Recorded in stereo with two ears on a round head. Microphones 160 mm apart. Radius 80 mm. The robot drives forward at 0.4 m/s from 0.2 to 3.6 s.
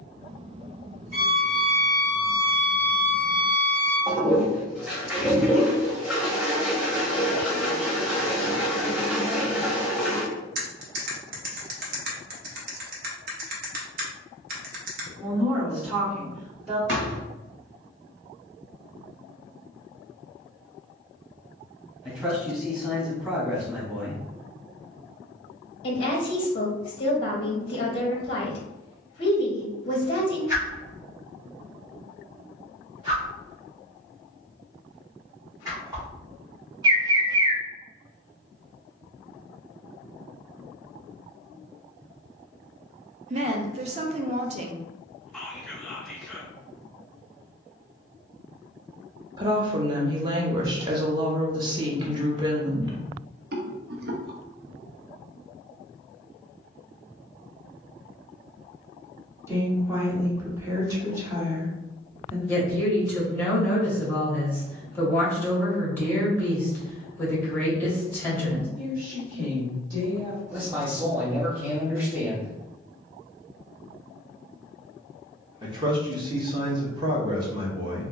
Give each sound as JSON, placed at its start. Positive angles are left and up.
{"t": 1.1, "sound": "a violin", "side_deg": -35, "distance_m": 2.0}
{"t": 4.1, "sound": "a toilet flushing", "side_deg": -5, "distance_m": 0.7}
{"t": 10.6, "sound": "cutlery clinking", "side_deg": -55, "distance_m": 1.0}
{"t": 15.2, "sound": "a woman speaking", "side_deg": -5, "distance_m": 1.9}
{"t": 16.9, "sound": "a thud", "side_deg": -65, "distance_m": 1.2}
{"t": 22.1, "sound": "a man speaking", "side_deg": -5, "distance_m": 1.2}
{"t": 25.8, "sound": "a woman speaking", "side_deg": 30, "distance_m": 0.7}
{"t": 30.5, "sound": "a whoosh", "side_deg": -20, "distance_m": 1.3}
{"t": 36.8, "sound": "a bird", "side_deg": -20, "distance_m": 0.6}
{"t": 43.3, "sound": "a woman speaking", "side_deg": -35, "distance_m": 0.5}
{"t": 45.3, "sound": "whispering", "side_deg": 0, "distance_m": 0.8}
{"t": 49.4, "sound": "a woman speaking", "side_deg": -25, "distance_m": 0.7}
{"t": 53.5, "sound": "a rattle", "side_deg": -60, "distance_m": 0.5}
{"t": 59.5, "sound": "a woman speaking", "side_deg": -15, "distance_m": 1.3}
{"t": 62.5, "sound": "a woman speaking", "side_deg": 10, "distance_m": 1.4}
{"t": 68.8, "sound": "a woman speaking", "side_deg": -50, "distance_m": 1.5}
{"t": 70.5, "sound": "a man speaking", "side_deg": -10, "distance_m": 0.8}
{"t": 75.6, "sound": "a man speaking", "side_deg": -25, "distance_m": 0.8}